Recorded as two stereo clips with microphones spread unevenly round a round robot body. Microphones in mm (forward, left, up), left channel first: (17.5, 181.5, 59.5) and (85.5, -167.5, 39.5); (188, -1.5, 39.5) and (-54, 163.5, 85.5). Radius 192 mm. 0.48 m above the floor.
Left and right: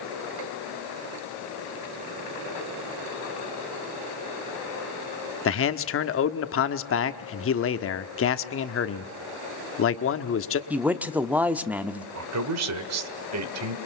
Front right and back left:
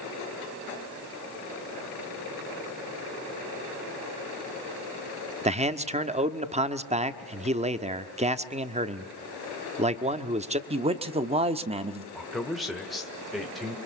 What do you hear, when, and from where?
5.5 s a man speaking: 80° left, 1.3 m
10.7 s a man speaking: 150° right, 0.8 m
12.1 s a man speaking: 120° right, 1.5 m